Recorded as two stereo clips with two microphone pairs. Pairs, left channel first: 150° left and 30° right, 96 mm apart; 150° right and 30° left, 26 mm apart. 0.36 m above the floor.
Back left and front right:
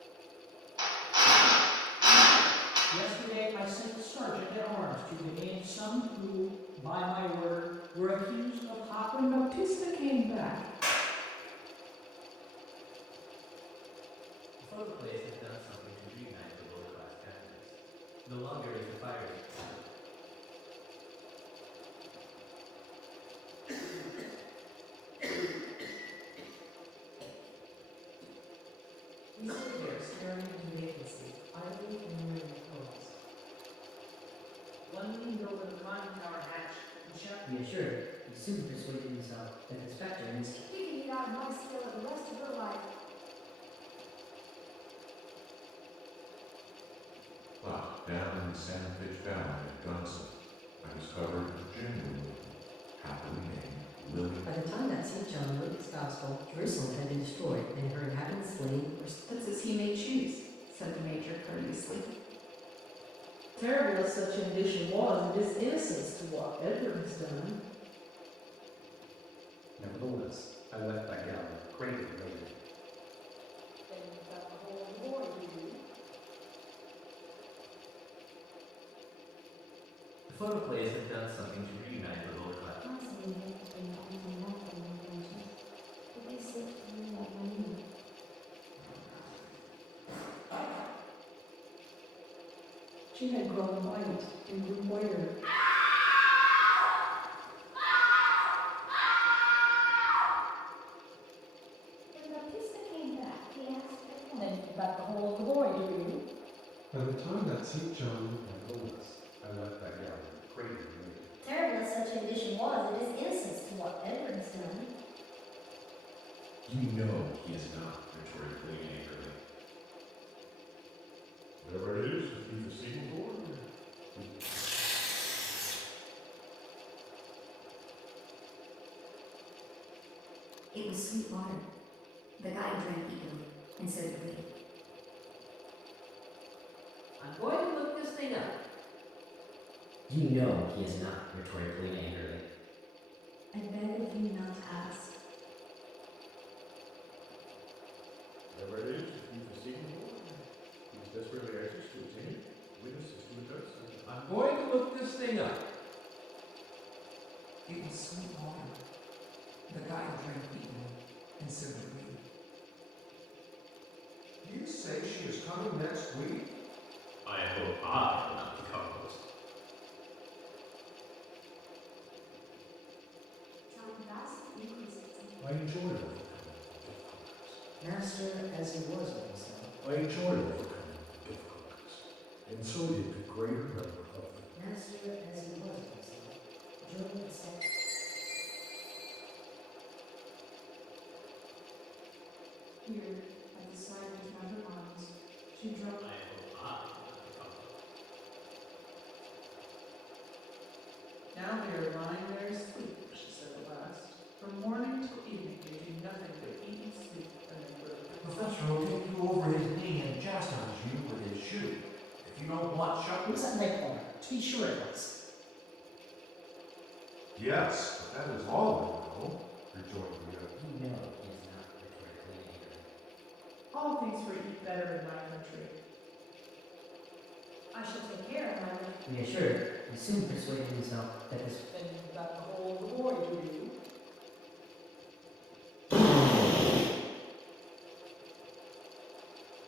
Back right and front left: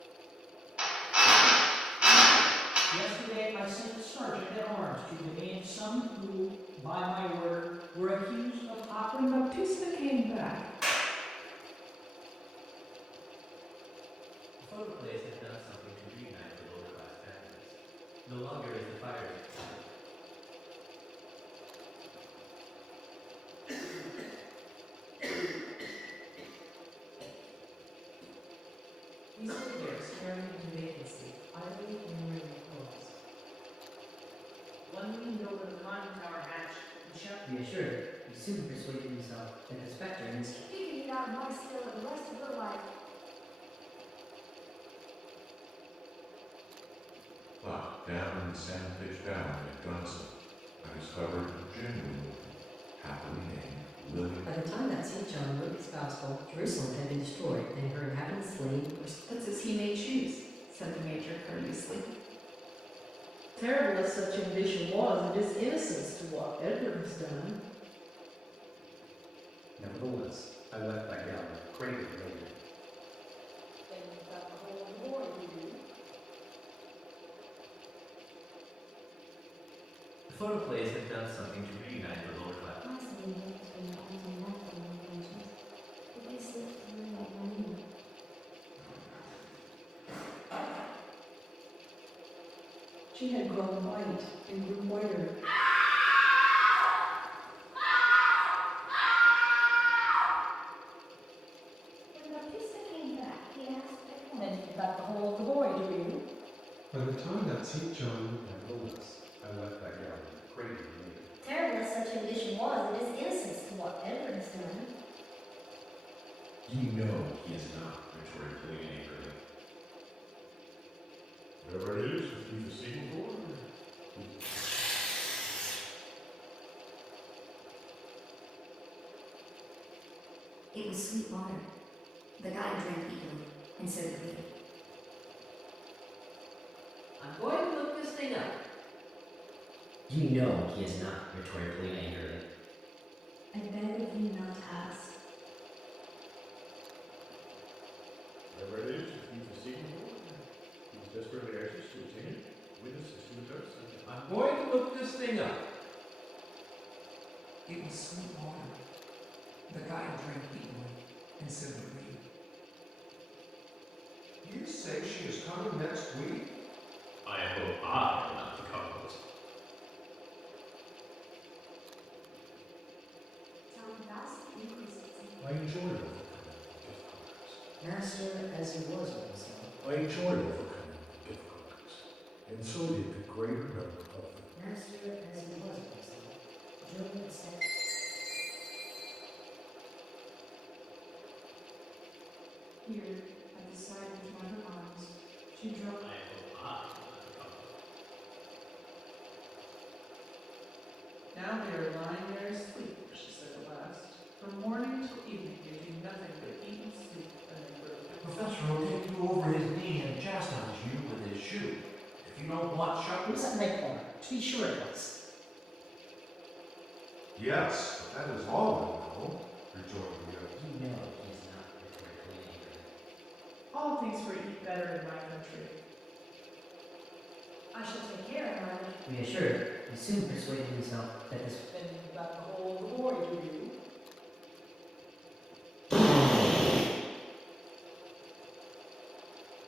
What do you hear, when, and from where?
0.8 s a drill: 5° left, 0.8 m
2.9 s a man speaking: 55° left, 1.8 m
9.1 s a woman speaking: 130° right, 0.9 m
10.8 s a clap: 80° left, 1.2 m
14.6 s a man speaking: 60° left, 1.9 m
19.5 s a microwave: 130° right, 0.7 m
23.7 s a cough: 50° left, 0.9 m
29.4 s a woman speaking: 105° left, 1.8 m
34.9 s a woman speaking: 155° left, 1.4 m
37.5 s a man speaking: 105° left, 1.1 m
40.7 s a woman speaking: 165° left, 1.5 m
47.6 s a man speaking: 50° left, 1.1 m
54.5 s a man speaking: 120° left, 0.8 m
59.3 s a woman speaking: 130° left, 1.3 m
63.6 s a woman speaking: 20° left, 1.1 m
69.8 s a man speaking: 80° left, 0.9 m
73.9 s a woman speaking: 120° right, 1.1 m
80.3 s a man speaking: 60° right, 1.1 m
82.8 s a woman speaking: 85° right, 1.0 m
88.8 s a drawer: 150° left, 0.8 m
93.1 s a woman speaking: 130° right, 1.1 m
95.4 s a scream: 150° right, 0.9 m
102.1 s a woman speaking: 150° right, 1.5 m
104.4 s a woman speaking: 140° right, 1.5 m
106.9 s a man speaking: straight ahead, 1.8 m
108.4 s a man speaking: 100° right, 1.1 m
111.4 s a woman speaking: 85° left, 1.9 m
116.7 s a man speaking: 70° left, 1.8 m
121.6 s a man speaking: 60° right, 1.1 m
124.4 s tearing paper: 120° right, 0.7 m
130.7 s a woman speaking: 95° right, 1.4 m
137.2 s a woman speaking: 165° right, 1.3 m
140.1 s a man speaking: 25° right, 1.2 m
143.5 s a woman speaking: 160° right, 1.6 m
148.5 s a man speaking: 5° left, 1.0 m
154.1 s a woman speaking: 145° right, 1.4 m
157.7 s a woman speaking: 120° left, 1.9 m
164.4 s a man speaking: 15° left, 1.7 m
167.3 s a man speaking: 170° left, 0.9 m
173.7 s a woman speaking: 55° left, 1.8 m
175.4 s a man speaking: 35° left, 1.7 m
177.8 s a man speaking: 110° right, 0.9 m
179.8 s a man speaking: 85° left, 1.4 m
184.6 s a man speaking: 25° right, 1.6 m
187.6 s a chime: 140° left, 1.5 m
192.9 s a woman speaking: 170° left, 1.5 m
196.0 s a man speaking: 35° left, 1.8 m
201.3 s a woman speaking: 55° left, 1.3 m
208.2 s a man speaking: 10° left, 1.8 m
213.2 s a man speaking: 175° left, 1.7 m
217.4 s a man speaking: 105° right, 1.2 m
220.6 s a man speaking: 135° right, 1.3 m
223.7 s a woman speaking: 35° left, 0.9 m
227.7 s a woman speaking: 110° right, 1.4 m
229.1 s a man speaking: 140° left, 1.6 m
231.7 s a woman speaking: 65° left, 0.9 m
235.9 s a drill: 175° right, 0.8 m